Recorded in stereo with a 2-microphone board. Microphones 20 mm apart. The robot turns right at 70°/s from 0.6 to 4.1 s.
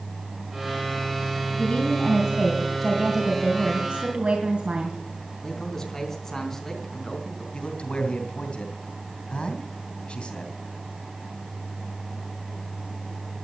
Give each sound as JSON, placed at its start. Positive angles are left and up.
{"t": 1.6, "sound": "a woman speaking", "azimuth_deg": 85, "distance_m": 2.5}
{"t": 5.4, "sound": "a man speaking", "side_deg": 20, "distance_m": 4.0}
{"t": 7.5, "sound": "a man speaking", "side_deg": 55, "distance_m": 3.0}